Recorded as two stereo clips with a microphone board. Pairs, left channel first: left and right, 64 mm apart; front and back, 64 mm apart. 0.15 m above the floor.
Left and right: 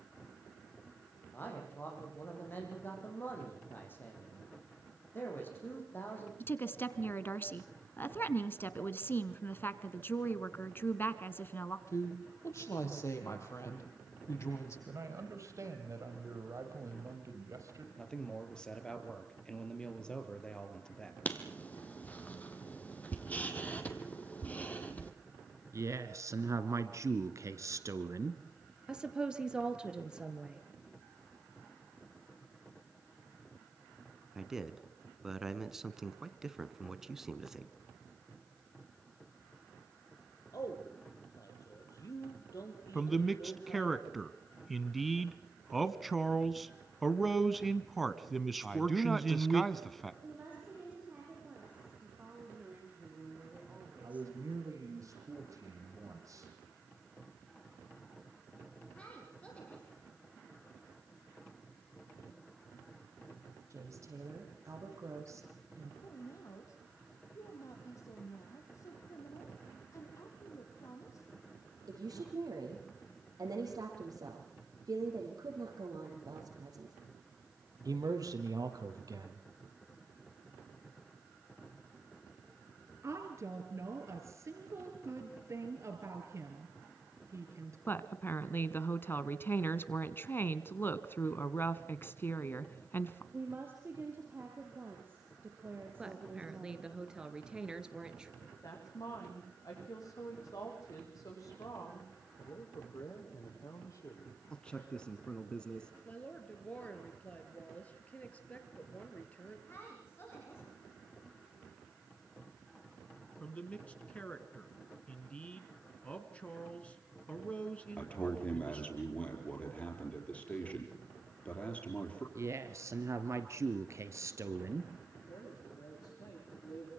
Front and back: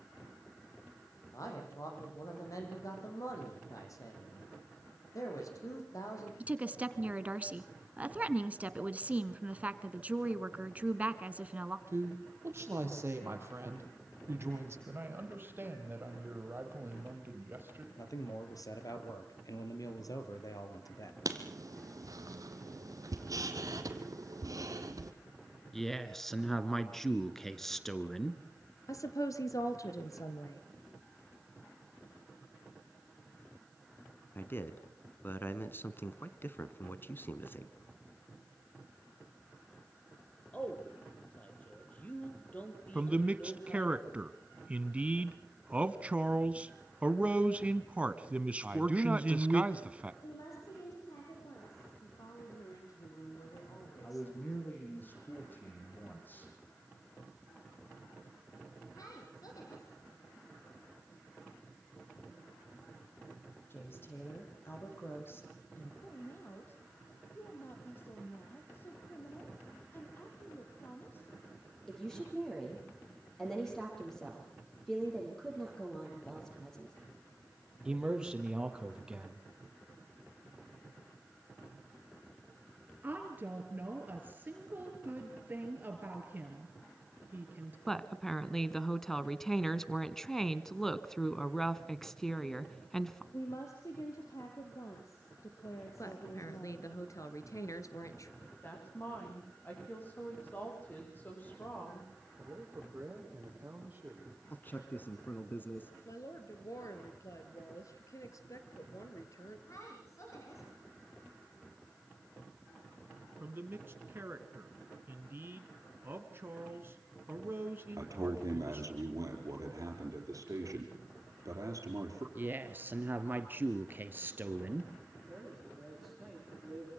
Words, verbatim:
I have talked with one of the men who got the money, I said. There was two thousand... He took a step nearer Darcy. A threatening step, it would seem, from the fact that the jewelry worker drew back as if in a lock. What shall I say, my friend? Who joins? Then I understand that on your arrival in London yesterday... Nothing more was said about work, and when the meal was over, they all went to bed. Yes, and have my jewel case stolen. I suppose he's altered in some way. I did, but I meant something quite different from what you seem to think. Oh, you don't... From the mixed character, indeed, of Charles, arose in part the misfortunes in... I do not disguise the fact. I was merely in the school team once. James Taylor, Albert Gross, and who knows? You'll not be so mad, so criminal, and after your promise. If you should marry, and then he stopped himself, feeling that he could not go on without his presence. He emerged in the alcove again. I don't know a single good thing about him. He can but apparently the hotel retainers weren't trained to look through a rough exterior and f We must begin to pack at once, declared But apparently the hotel retainers weren't trained. That's mine. I feel so exalted, so strong. A roll for bread and a pound of sugar. I'll check this infernal business. My Lord de Warren, replied Wallace. You can't expect but one return. From the mixed character, indeed, of Charles, arose in... I told him as we went what had happened at the station, but as to my... Yes, and have my jewel case stolen.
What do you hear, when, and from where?
1.3 s a man speaking: 30° left, 8 m
6.4 s a woman speaking: 125° left, 1.4 m
11.9 s a woman speaking: 130° left, 5.5 m
14.9 s a man speaking: 125° right, 4.5 m
18.0 s a man speaking: 10° left, 3.5 m
21.2 s writing: 155° left, 2.5 m
25.7 s a woman speaking: 85° right, 1.9 m
28.9 s a woman speaking: 15° right, 2.5 m
34.4 s a man speaking: 15° right, 1.3 m
40.5 s a man speaking: 65° left, 5 m
43.0 s a man speaking: 175° right, 1.1 m
48.6 s a man speaking: 175° left, 1.0 m
50.2 s a woman speaking: 25° right, 8.5 m
52.0 s a woman speaking: 25° right, 7 m
54.0 s a man speaking: 60° right, 7 m
59.0 s a woman speaking: 20° left, 5 m
63.7 s a woman speaking: 55° right, 7.5 m
66.0 s a woman speaking: 55° left, 6 m
71.9 s a woman speaking: 80° right, 5.5 m
77.8 s a man speaking: 105° right, 4 m
83.0 s a woman speaking: 120° right, 3.5 m
87.9 s a woman speaking: 80° left, 1.4 m
93.3 s a woman speaking: 35° right, 3.5 m
96.0 s a woman speaking: 15° right, 2.5 m
98.4 s a woman speaking: 60° left, 9 m
102.4 s a man speaking: 120° left, 6.5 m
104.5 s a man speaking: 25° left, 1.6 m
106.0 s a woman speaking: 25° left, 3.5 m
109.7 s a woman speaking: 35° left, 9.5 m
113.4 s a man speaking: 150° left, 2 m
118.0 s a man speaking: 155° left, 4.5 m
122.3 s a woman speaking: 125° right, 2.5 m
125.3 s a man speaking: 90° left, 9.5 m